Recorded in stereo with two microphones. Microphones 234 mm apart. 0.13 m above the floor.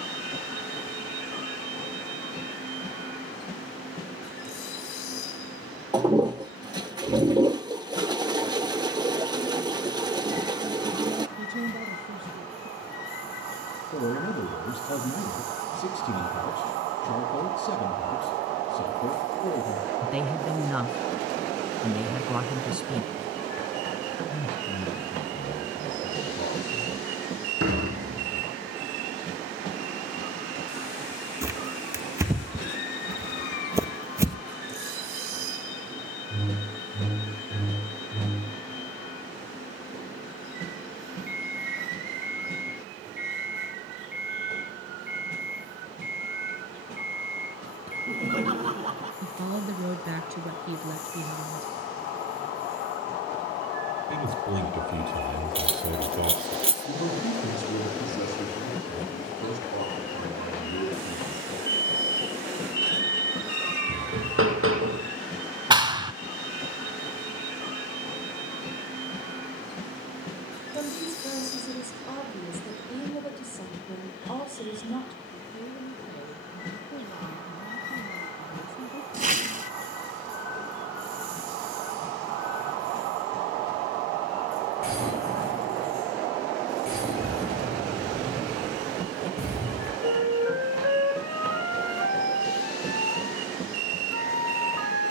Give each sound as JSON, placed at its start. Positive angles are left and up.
{"t": 5.9, "sound": "a toilet flushing", "side_deg": -15, "distance_m": 0.6}
{"t": 11.4, "sound": "a woman speaking", "side_deg": -50, "distance_m": 3.0}
{"t": 13.9, "sound": "a man speaking", "side_deg": 45, "distance_m": 3.0}
{"t": 20.0, "sound": "a man speaking", "side_deg": -5, "distance_m": 1.1}
{"t": 24.3, "sound": "a man speaking", "side_deg": 45, "distance_m": 8.0}
{"t": 27.6, "sound": "dishes clattering", "side_deg": -65, "distance_m": 4.5}
{"t": 31.4, "sound": "tearing paper", "side_deg": -10, "distance_m": 1.2}
{"t": 36.3, "sound": "a whoosh", "side_deg": -10, "distance_m": 4.0}
{"t": 41.3, "sound": "an alarm clock", "side_deg": -5, "distance_m": 7.5}
{"t": 47.9, "sound": "laughter", "side_deg": -25, "distance_m": 1.1}
{"t": 49.2, "sound": "a woman speaking", "side_deg": -55, "distance_m": 2.0}
{"t": 54.1, "sound": "a man speaking", "side_deg": -55, "distance_m": 3.5}
{"t": 55.5, "sound": "keys jangling", "side_deg": -20, "distance_m": 2.5}
{"t": 56.9, "sound": "a man speaking", "side_deg": 75, "distance_m": 7.5}
{"t": 61.7, "sound": "a fire alarm", "side_deg": 10, "distance_m": 5.5}
{"t": 63.9, "sound": "hammering", "side_deg": -60, "distance_m": 1.7}
{"t": 65.7, "sound": "a clap", "side_deg": -15, "distance_m": 1.0}
{"t": 70.7, "sound": "a woman speaking", "side_deg": 20, "distance_m": 6.0}
{"t": 75.3, "sound": "a woman speaking", "side_deg": 50, "distance_m": 2.5}
{"t": 79.1, "sound": "a whoosh", "side_deg": -30, "distance_m": 0.8}
{"t": 84.8, "sound": "an explosion", "side_deg": -40, "distance_m": 10.0}
{"t": 90.0, "sound": "a flute", "side_deg": -75, "distance_m": 6.5}